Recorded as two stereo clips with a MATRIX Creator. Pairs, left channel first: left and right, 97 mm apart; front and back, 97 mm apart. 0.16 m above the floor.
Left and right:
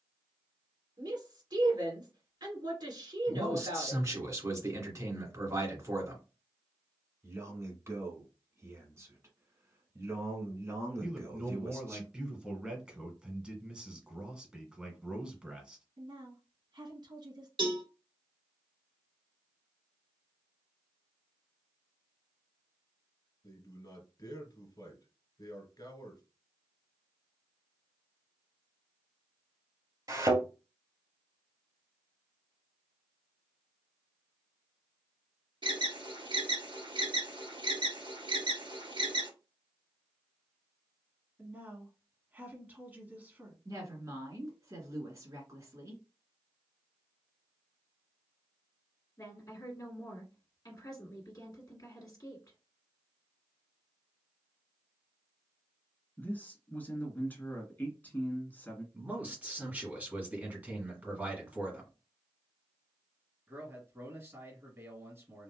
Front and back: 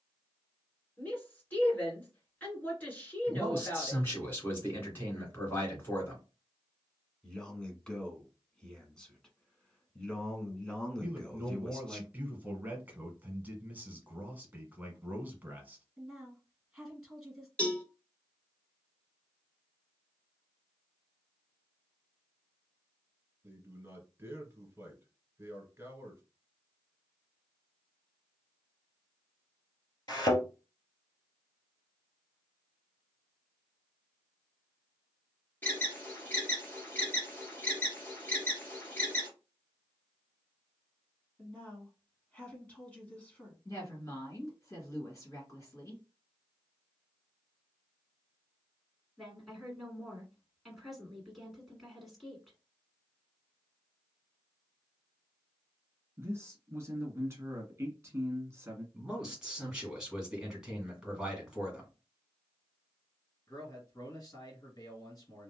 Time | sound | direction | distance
1.0 | a woman speaking | 65° right | 2 m
3.3 | a man speaking | 55° right | 2 m
7.2 | a man speaking | 75° right | 1.2 m
11.0 | a man speaking | 150° right | 1.2 m
16.0 | a woman speaking | 90° right | 2 m
17.6 | a cowbell | 75° right | 2.5 m
23.4 | a man speaking | 120° left | 1.7 m
30.1 | a thud | 45° right | 1.6 m
35.6 | an alarm | 70° right | 1.7 m
41.4 | a woman speaking | 45° right | 1.4 m
43.6 | a woman speaking | 45° right | 2.5 m
49.2 | a woman speaking | 90° left | 1.6 m
56.2 | a man speaking | 145° left | 1.7 m
58.9 | a man speaking | 115° right | 1.6 m
63.5 | a man speaking | 35° right | 1.9 m